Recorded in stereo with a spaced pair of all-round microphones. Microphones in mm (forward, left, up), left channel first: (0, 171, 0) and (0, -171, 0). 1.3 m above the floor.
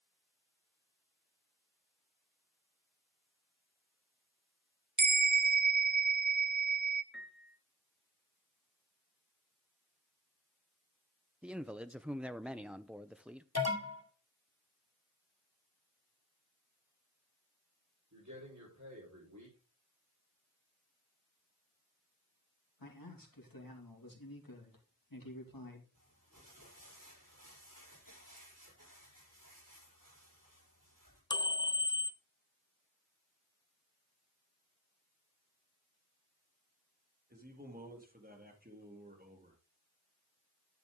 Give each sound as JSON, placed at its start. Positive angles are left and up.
{"t": 5.0, "sound": "a bell", "side_deg": -60, "distance_m": 1.2}
{"t": 7.1, "sound": "a piano", "side_deg": 30, "distance_m": 0.9}
{"t": 11.4, "sound": "a man speaking", "side_deg": -5, "distance_m": 0.6}
{"t": 13.6, "sound": "an alarm", "side_deg": 45, "distance_m": 2.5}
{"t": 18.1, "sound": "a man speaking", "side_deg": -55, "distance_m": 4.5}
{"t": 22.8, "sound": "a man speaking", "side_deg": 75, "distance_m": 2.5}
{"t": 25.9, "sound": "crumpling", "side_deg": -65, "distance_m": 4.5}
{"t": 31.3, "sound": "a chime", "side_deg": 10, "distance_m": 0.5}
{"t": 37.3, "sound": "a man speaking", "side_deg": -25, "distance_m": 1.9}